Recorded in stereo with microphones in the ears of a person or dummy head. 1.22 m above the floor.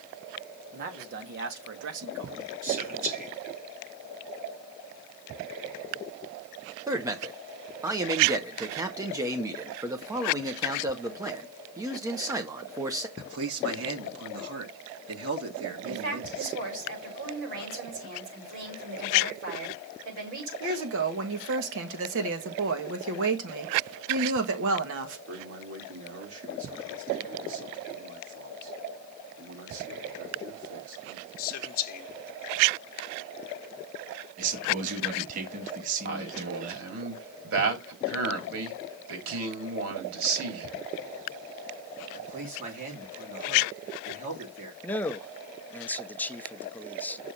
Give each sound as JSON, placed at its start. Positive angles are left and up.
{"t": 0.7, "sound": "a man speaking", "side_deg": -50, "distance_m": 1.6}
{"t": 2.6, "sound": "a man speaking", "side_deg": -45, "distance_m": 1.7}
{"t": 6.9, "sound": "a man speaking", "side_deg": -20, "distance_m": 1.1}
{"t": 13.2, "sound": "a man speaking", "side_deg": -75, "distance_m": 1.7}
{"t": 15.8, "sound": "a woman speaking", "side_deg": -70, "distance_m": 5.0}
{"t": 20.6, "sound": "a woman speaking", "side_deg": -70, "distance_m": 1.4}
{"t": 25.3, "sound": "a man speaking", "side_deg": -80, "distance_m": 3.0}
{"t": 31.4, "sound": "a man speaking", "side_deg": 50, "distance_m": 0.8}
{"t": 34.4, "sound": "a man speaking", "side_deg": -50, "distance_m": 1.5}
{"t": 36.0, "sound": "a man speaking", "side_deg": -75, "distance_m": 3.0}
{"t": 42.1, "sound": "a man speaking", "side_deg": -45, "distance_m": 2.5}
{"t": 44.8, "sound": "a man speaking", "side_deg": 10, "distance_m": 0.5}